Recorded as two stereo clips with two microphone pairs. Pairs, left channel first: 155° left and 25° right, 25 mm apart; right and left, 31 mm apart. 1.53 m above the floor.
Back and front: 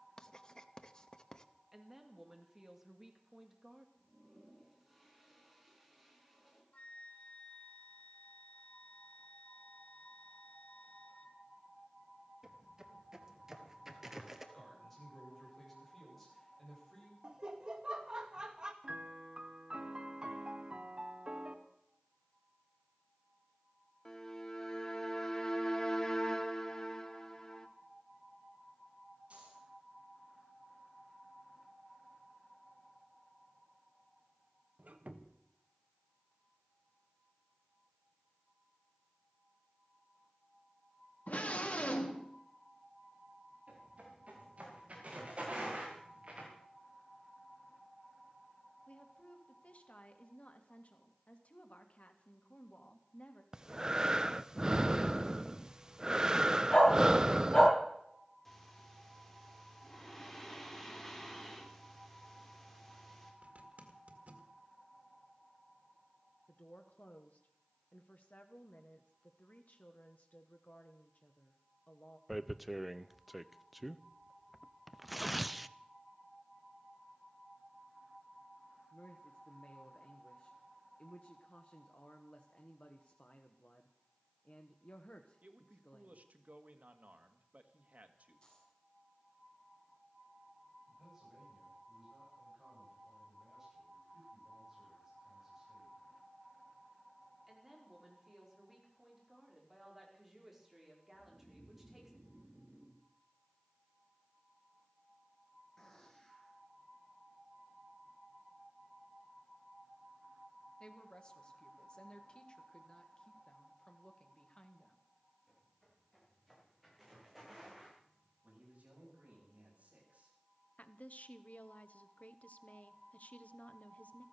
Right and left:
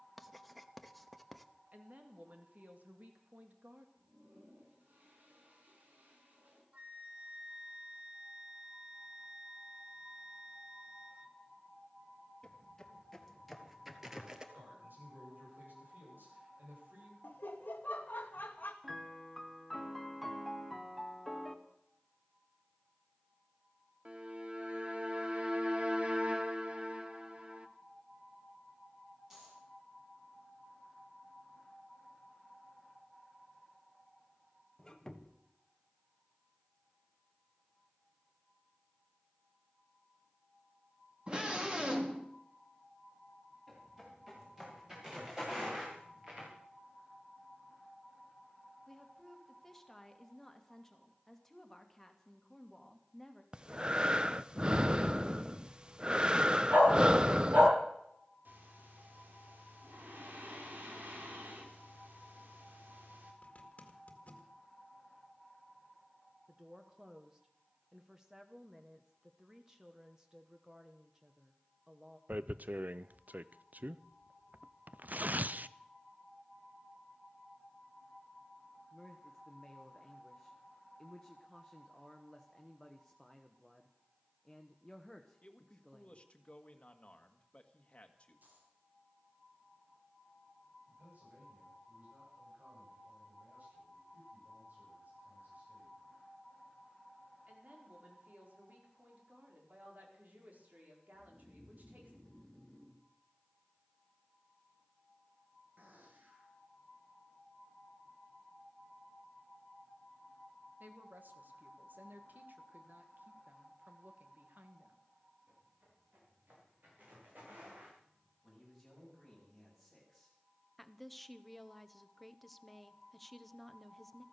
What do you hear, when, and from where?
0.2 s writing: straight behind, 0.8 m
1.7 s a woman speaking: 50° left, 1.9 m
4.0 s a toilet flushing: 60° left, 4 m
6.7 s a flute: 125° left, 1.8 m
12.4 s footsteps: 60° right, 1.7 m; by 14.4 s 35° left, 1.6 m
14.5 s a man speaking: 75° left, 9.5 m
17.2 s laughter: 70° right, 1.1 m
18.8 s a piano: 15° right, 1.4 m
24.1 s a violin: 105° left, 1.2 m
29.3 s a dropped coin: 5° left, 6.5 m
34.8 s a squeak: 25° right, 1.2 m
41.3 s a scream: 145° left, 3.5 m
43.7 s footsteps: straight ahead, 7 m; by 46.5 s 20° left, 7.5 m
48.9 s a woman speaking: 175° right, 2 m
53.5 s breathing: 30° left, 0.6 m
56.7 s a dog barking: 95° left, 8.5 m
58.5 s breathing: 75° left, 3.5 m
63.4 s a zipper: 50° right, 2.0 m
66.5 s a woman speaking: 155° left, 1.1 m
72.3 s tearing paper: 60° left, 0.5 m
78.9 s a man speaking: straight behind, 1.2 m
85.4 s a man speaking: 40° right, 1.7 m
88.4 s a dropped coin: 100° left, 6.5 m
90.9 s a man speaking: 50° left, 8.5 m
97.5 s a woman speaking: 55° left, 5 m
101.1 s snoring: 30° right, 3 m
105.8 s a gunshot: 85° left, 4 m
110.8 s a woman speaking: 100° left, 1.8 m
115.5 s footsteps: 70° left, 8.5 m; by 118.3 s 55° left, 6.5 m
118.4 s a man speaking: straight ahead, 8.5 m
120.8 s a woman speaking: 175° left, 0.9 m